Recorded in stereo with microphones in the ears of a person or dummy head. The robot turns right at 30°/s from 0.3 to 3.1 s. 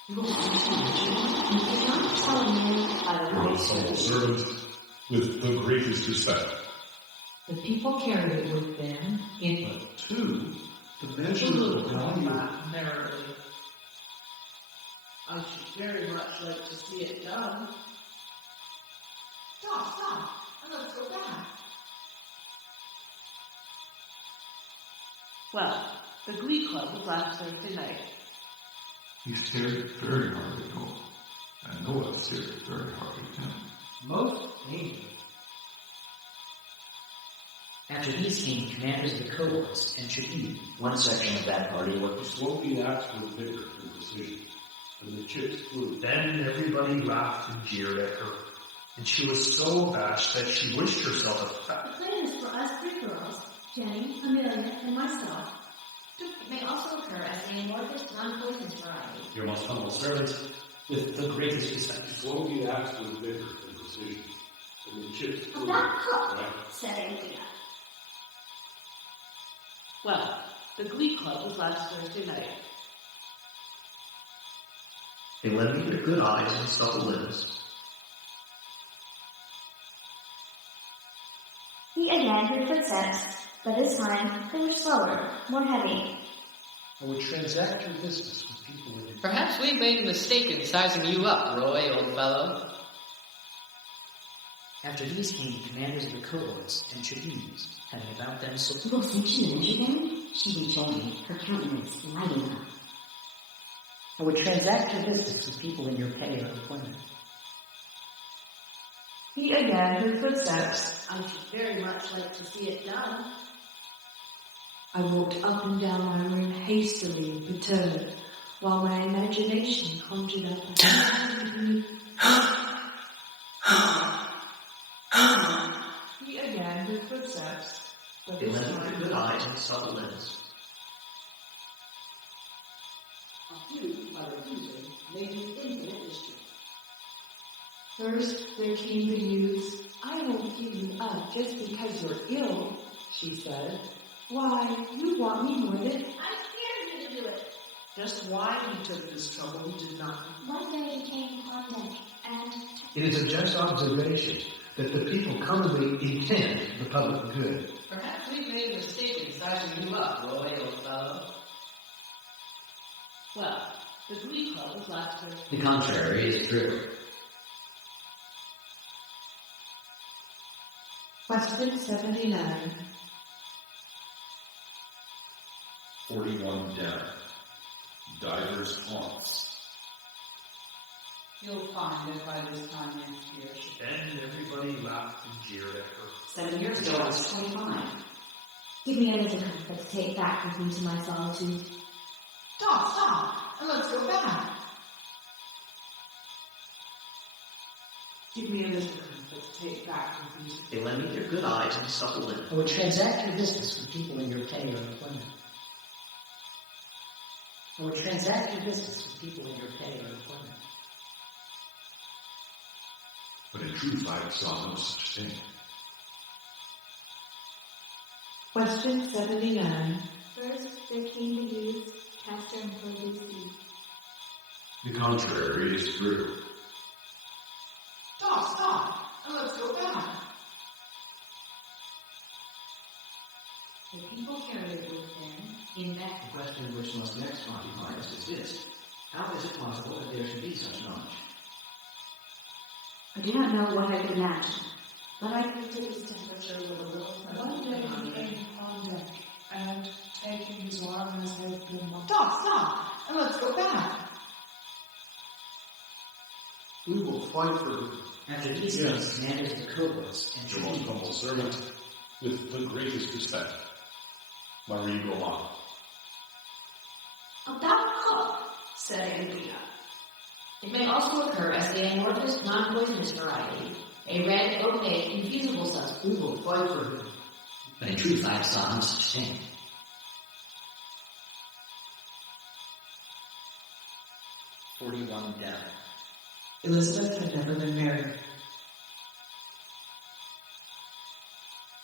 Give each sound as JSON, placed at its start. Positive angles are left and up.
{"t": 0.1, "sound": "a woman speaking", "azimuth_deg": 5, "distance_m": 1.0}
{"t": 1.5, "sound": "a woman speaking", "azimuth_deg": -70, "distance_m": 2.0}
{"t": 3.3, "sound": "a man speaking", "side_deg": -35, "distance_m": 0.8}
{"t": 7.5, "sound": "a woman speaking", "side_deg": -20, "distance_m": 0.7}
{"t": 9.6, "sound": "a man speaking", "side_deg": 65, "distance_m": 1.2}
{"t": 11.4, "sound": "a woman speaking", "side_deg": 35, "distance_m": 1.0}
{"t": 15.3, "sound": "a woman speaking", "side_deg": -30, "distance_m": 0.9}
{"t": 19.6, "sound": "a woman speaking", "side_deg": -25, "distance_m": 1.7}
{"t": 25.5, "sound": "a woman speaking", "side_deg": -10, "distance_m": 0.5}
{"t": 29.2, "sound": "a man speaking", "side_deg": 15, "distance_m": 1.0}
{"t": 34.0, "sound": "a man speaking", "side_deg": -75, "distance_m": 1.0}
{"t": 37.9, "sound": "a man speaking", "side_deg": 35, "distance_m": 0.9}
{"t": 40.8, "sound": "a man speaking", "side_deg": -20, "distance_m": 1.3}
{"t": 42.2, "sound": "a man speaking", "side_deg": 45, "distance_m": 1.2}
{"t": 46.0, "sound": "a man speaking", "side_deg": 70, "distance_m": 1.1}
{"t": 51.8, "sound": "a woman speaking", "side_deg": -40, "distance_m": 0.5}
{"t": 56.4, "sound": "a woman speaking", "side_deg": 55, "distance_m": 1.1}
{"t": 59.3, "sound": "a man speaking", "side_deg": -45, "distance_m": 1.3}
{"t": 62.0, "sound": "a man speaking", "side_deg": 25, "distance_m": 1.8}
{"t": 65.5, "sound": "a woman speaking", "side_deg": 0, "distance_m": 1.8}
{"t": 70.0, "sound": "a woman speaking", "side_deg": 75, "distance_m": 0.7}
{"t": 75.4, "sound": "a man speaking", "side_deg": 70, "distance_m": 1.2}
{"t": 82.0, "sound": "a woman speaking", "side_deg": -10, "distance_m": 0.6}
{"t": 87.0, "sound": "a man speaking", "side_deg": 50, "distance_m": 0.9}
{"t": 89.2, "sound": "a man speaking", "side_deg": 5, "distance_m": 0.8}
{"t": 94.8, "sound": "a man speaking", "side_deg": 25, "distance_m": 0.6}
{"t": 98.8, "sound": "a woman speaking", "side_deg": 45, "distance_m": 0.6}
{"t": 104.2, "sound": "a man speaking", "side_deg": -10, "distance_m": 0.5}
{"t": 109.4, "sound": "a woman speaking", "side_deg": -10, "distance_m": 0.8}
{"t": 111.1, "sound": "a woman speaking", "side_deg": -50, "distance_m": 0.6}
{"t": 114.9, "sound": "a woman speaking", "side_deg": -50, "distance_m": 0.6}
{"t": 120.8, "sound": "a gasp", "side_deg": -5, "distance_m": 1.1}
{"t": 126.2, "sound": "a woman speaking", "side_deg": -25, "distance_m": 0.6}
{"t": 128.4, "sound": "a man speaking", "side_deg": -55, "distance_m": 2.0}
{"t": 133.5, "sound": "a man speaking", "side_deg": 25, "distance_m": 1.4}
{"t": 138.0, "sound": "a woman speaking", "side_deg": -25, "distance_m": 1.7}
{"t": 140.0, "sound": "a woman speaking", "side_deg": 25, "distance_m": 0.8}
{"t": 146.2, "sound": "a woman speaking", "side_deg": -30, "distance_m": 1.2}
{"t": 148.0, "sound": "a woman speaking", "side_deg": 55, "distance_m": 1.0}
{"t": 150.4, "sound": "a woman speaking", "side_deg": -55, "distance_m": 1.1}
{"t": 152.9, "sound": "a man speaking", "side_deg": -10, "distance_m": 0.8}
{"t": 157.9, "sound": "a man speaking", "side_deg": 40, "distance_m": 1.6}
{"t": 163.3, "sound": "a woman speaking", "side_deg": -15, "distance_m": 0.8}
{"t": 165.5, "sound": "a man speaking", "side_deg": 70, "distance_m": 1.0}
{"t": 171.3, "sound": "a woman speaking", "side_deg": 20, "distance_m": 1.2}
{"t": 176.1, "sound": "a man speaking", "side_deg": -15, "distance_m": 1.3}
{"t": 181.4, "sound": "a woman speaking", "side_deg": -15, "distance_m": 1.7}
{"t": 183.8, "sound": "a man speaking", "side_deg": -75, "distance_m": 1.0}
{"t": 186.3, "sound": "a woman speaking", "side_deg": -25, "distance_m": 1.9}
{"t": 188.8, "sound": "a woman speaking", "side_deg": 20, "distance_m": 0.8}
{"t": 192.6, "sound": "a woman speaking", "side_deg": 35, "distance_m": 1.5}
{"t": 198.3, "sound": "a woman speaking", "side_deg": -55, "distance_m": 1.9}
{"t": 200.7, "sound": "a man speaking", "side_deg": 5, "distance_m": 1.3}
{"t": 202.5, "sound": "a man speaking", "side_deg": -25, "distance_m": 1.0}
{"t": 207.8, "sound": "a man speaking", "side_deg": -15, "distance_m": 0.9}
{"t": 213.5, "sound": "a man speaking", "side_deg": 70, "distance_m": 0.8}
{"t": 218.6, "sound": "a woman speaking", "side_deg": 40, "distance_m": 0.8}
{"t": 220.4, "sound": "a woman speaking", "side_deg": 60, "distance_m": 0.8}
{"t": 224.8, "sound": "a man speaking", "side_deg": -65, "distance_m": 1.7}
{"t": 228.2, "sound": "a woman speaking", "side_deg": -65, "distance_m": 1.7}
{"t": 233.9, "sound": "a woman speaking", "side_deg": -60, "distance_m": 1.6}
{"t": 236.2, "sound": "a man speaking", "side_deg": 70, "distance_m": 1.9}
{"t": 243.2, "sound": "a woman speaking", "side_deg": 15, "distance_m": 1.3}
{"t": 245.6, "sound": "a woman speaking", "side_deg": 20, "distance_m": 1.8}
{"t": 247.3, "sound": "a woman speaking", "side_deg": -55, "distance_m": 0.9}
{"t": 252.1, "sound": "a woman speaking", "side_deg": 40, "distance_m": 0.6}
{"t": 256.9, "sound": "a man speaking", "side_deg": -20, "distance_m": 1.0}
{"t": 258.3, "sound": "a man speaking", "side_deg": -65, "distance_m": 0.8}
{"t": 260.5, "sound": "a man speaking", "side_deg": 30, "distance_m": 1.2}
{"t": 267.5, "sound": "a woman speaking", "side_deg": -60, "distance_m": 1.5}
{"t": 270.6, "sound": "a woman speaking", "side_deg": -30, "distance_m": 2.0}
{"t": 276.0, "sound": "a man speaking", "side_deg": 75, "distance_m": 1.1}
{"t": 277.8, "sound": "a man speaking", "side_deg": 50, "distance_m": 1.3}
{"t": 284.7, "sound": "a man speaking", "side_deg": -10, "distance_m": 0.9}
{"t": 286.6, "sound": "a woman speaking", "side_deg": -35, "distance_m": 1.7}